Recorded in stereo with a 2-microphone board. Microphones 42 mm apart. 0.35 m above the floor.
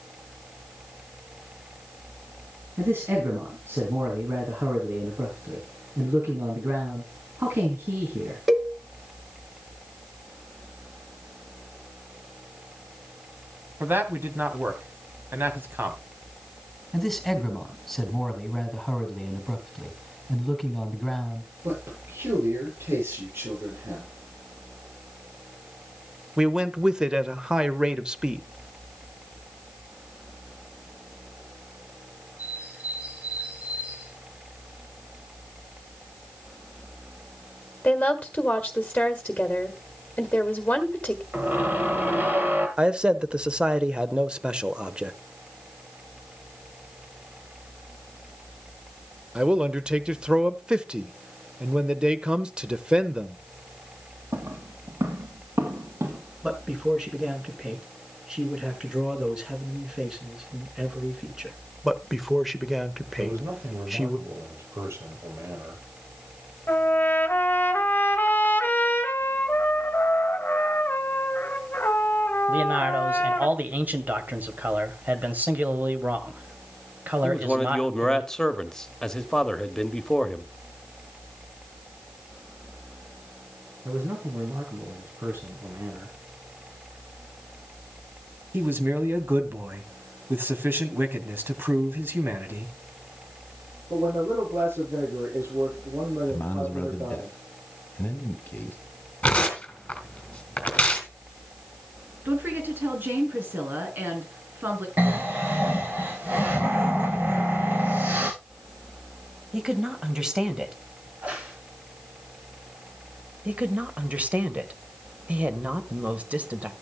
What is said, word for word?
"This Egremont," said Morley, rather hurriedly and abruptly, and looking on the ground. "How came he here?" "For that we did not work, and that has come." "And this Egremont," said Morley, rather hurriedly and abruptly, and looking on the ground. "What peculiar tastes you children have." "We went with it at a high rate of speed." They loved to watch the stars together, and there was one particular... I have said that the society had no special object. I will undertake to throw up fifty, and when the day comes, to defend them. But before she began to paint, she would have to draw those heavenly faces in every feature. But before she began to paint, there was nothing remarkable she would... in his person or manner. Leonardo's and all the ancient doctrines of color had been singularly wrong. Color he was is one not of the old Marat's servants, as his father had been before him. There was nothing remarkable in his person or manner. He was merely a good boy, with sufficient wickedness to prove his humanity. But when a little glass of vinegar is worth one million five hundred dollars. In any case. Don't forget to tell Jane, Priscilla, and Fumbly... They could not understand it. They could not understand it. They had not the most distant...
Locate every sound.
2.8 s a man speaking: 65° right (ahead or behind), 4 m
8.5 s a cowbell: 5° right (ahead or behind), 1.6 m
13.8 s a man speaking: 55° right (ahead or behind), 2.5 m
16.9 s a man speaking: 5° left (ahead or behind), 3 m
21.6 s a man speaking: 70° right (ahead or behind), 8.5 m
26.4 s a man speaking: 20° right (ahead or behind), 0.9 m
32.4 s a bird: 30° right (ahead or behind), 5 m
37.8 s a woman speaking: 30° left (ahead or behind), 1.5 m
41.3 s a squeak: 45° right (ahead or behind), 3 m
42.8 s a man speaking: 25° right (ahead or behind), 0.9 m
49.4 s a man speaking: 20° right (ahead or behind), 0.8 m
54.3 s footsteps: 75° right (ahead or behind), 4 m; by 56.2 s 85° right, 6 m
56.4 s a man speaking: 15° right (ahead or behind), 4.5 m
61.8 s a man speaking: 5° right (ahead or behind), 1.0 m
63.2 s a man speaking: 80° right, 8.5 m
66.7 s a trumpet: 50° left (ahead or behind), 1.4 m
72.5 s a man speaking: 45° right (ahead or behind), 1.9 m
77.2 s a man speaking: 10° left (ahead or behind), 1.2 m
83.8 s a man speaking: 65° right (ahead or behind), 3.5 m
88.5 s a man speaking: 55° right (ahead or behind), 2 m
93.9 s a man speaking: 65° right (ahead or behind), 7.5 m
96.3 s a man speaking: 35° left (ahead or behind), 1.4 m
99.2 s tearing paper: 25° left (ahead or behind), 2.5 m
102.2 s a woman speaking: 55° right (ahead or behind), 4.5 m
105.0 s snoring: 45° right (ahead or behind), 8.5 m
109.5 s a woman speaking: 15° right (ahead or behind), 2 m
111.1 s a crack: 35° right (ahead or behind), 5 m
113.5 s a woman speaking: 35° right (ahead or behind), 1.4 m